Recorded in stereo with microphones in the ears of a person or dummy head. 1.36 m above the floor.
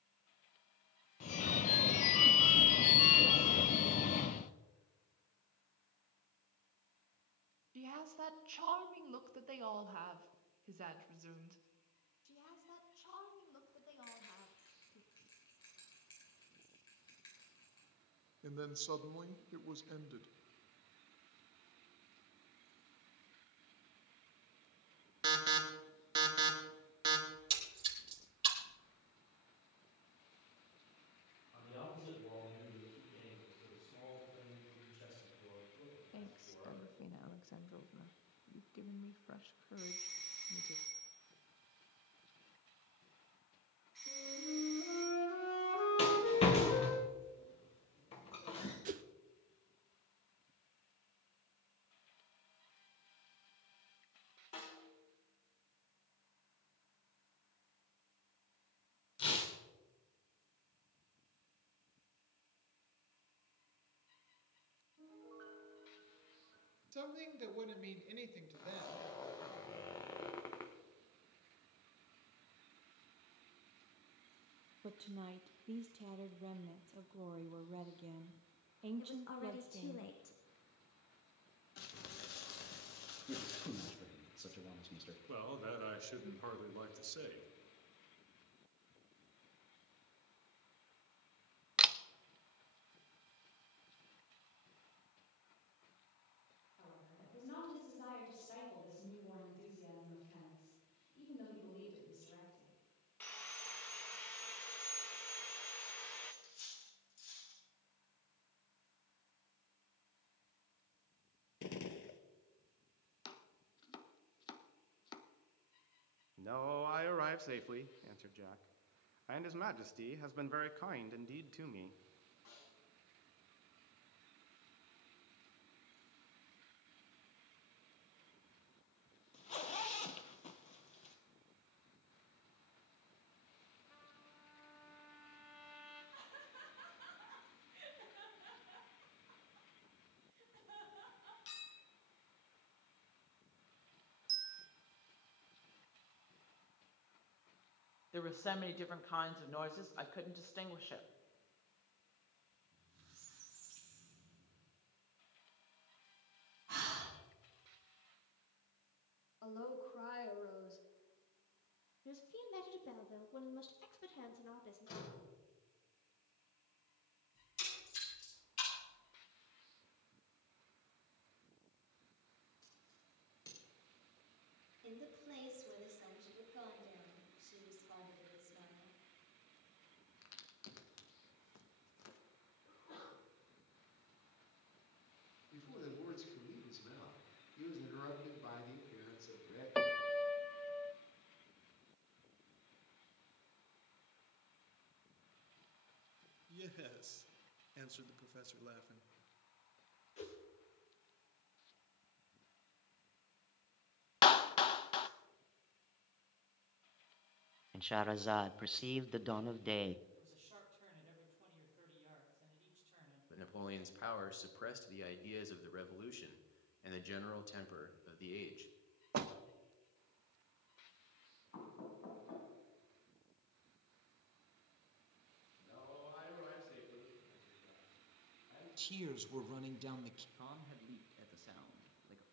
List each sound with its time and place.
1.2 s a phone ringing: 45° left (ahead or behind), 0.7 m
7.8 s a woman speaking: 40° right (ahead or behind), 1.2 m
12.2 s a woman speaking: 80° left, 1.4 m
14.0 s a bell: 30° left (ahead or behind), 4 m
18.4 s a woman speaking: 65° right (ahead or behind), 0.7 m
25.2 s an alarm: 30° right (ahead or behind), 2.5 m
27.3 s a splash: 35° right (ahead or behind), 3.5 m
31.5 s a man speaking: 75° left (ahead or behind), 7 m
36.1 s a woman speaking: 80° left, 0.6 m
39.8 s a doorbell: 5° left (ahead or behind), 2.0 m
44.1 s a flute: 70° left (ahead or behind), 3 m
46.0 s a rattle: 40° left (ahead or behind), 2 m
48.9 s a whoosh: 40° right (ahead or behind), 0.6 m
54.5 s a snare drum: 40° left (ahead or behind), 6 m
59.2 s tearing paper: 35° left (ahead or behind), 1.5 m
65.0 s a piano: 70° right (ahead or behind), 5.5 m
66.9 s a woman speaking: 45° right (ahead or behind), 1.9 m
68.5 s a zipper: 25° left (ahead or behind), 1.3 m
74.8 s a woman speaking: 30° right (ahead or behind), 0.6 m
79.0 s a woman speaking: 70° left (ahead or behind), 1.3 m
81.8 s crumpling: 50° left (ahead or behind), 1.7 m
83.3 s a man speaking: 5° right (ahead or behind), 1.9 m
85.3 s a man speaking: 75° right (ahead or behind), 1.8 m
91.8 s a camera shutter: 5° right (ahead or behind), 0.6 m
96.8 s a woman speaking: 55° left (ahead or behind), 9.5 m
103.2 s sawing: 15° left (ahead or behind), 1.3 m
106.4 s cutlery clinking: 85° left, 7 m
111.6 s a gunshot: 65° left (ahead or behind), 1.1 m
113.2 s chopping: 25° left (ahead or behind), 1.0 m
116.4 s a man speaking: 50° right (ahead or behind), 0.7 m
122.5 s a snare drum: 85° left, 9 m
129.3 s a zipper: 40° left (ahead or behind), 1.1 m
133.9 s a trumpet: centre (ahead or behind), 2.5 m
136.1 s laughter: 50° right (ahead or behind), 3 m
141.5 s a clink: 35° left (ahead or behind), 3 m
144.3 s a bell: 70° right (ahead or behind), 2 m
148.1 s a woman speaking: 20° left (ahead or behind), 1.4 m
152.7 s a squeak: 70° right (ahead or behind), 3.5 m
156.7 s breathing: 55° right (ahead or behind), 8 m
159.4 s a woman speaking: 80° left, 2.5 m
162.1 s a woman speaking: 55° left (ahead or behind), 1.5 m
164.9 s a door slam: 50° left (ahead or behind), 6 m
167.3 s a splash: 80° left, 8.5 m
172.6 s scissors: 25° left (ahead or behind), 5 m
174.8 s a woman speaking: 60° right (ahead or behind), 4.5 m
180.2 s a crack: 80° left, 1.8 m
182.7 s a sneeze: 70° left (ahead or behind), 5 m
185.5 s a man speaking: 75° left (ahead or behind), 3.5 m
189.8 s a piano: centre (ahead or behind), 0.7 m
196.5 s a man speaking: 55° right (ahead or behind), 0.9 m
200.2 s a whoosh: 45° left (ahead or behind), 2 m
204.2 s a clap: 30° left (ahead or behind), 0.6 m
207.7 s a man speaking: centre (ahead or behind), 0.5 m
210.1 s a man speaking: 35° right (ahead or behind), 4 m
213.3 s a man speaking: 65° left (ahead or behind), 1.6 m
219.1 s a door slam: 50° right (ahead or behind), 0.9 m
221.5 s knocking: 75° left (ahead or behind), 9 m
225.6 s a man speaking: 75° left (ahead or behind), 9.5 m
228.8 s a man speaking: 30° right (ahead or behind), 0.8 m
230.4 s a man speaking: 60° right (ahead or behind), 0.9 m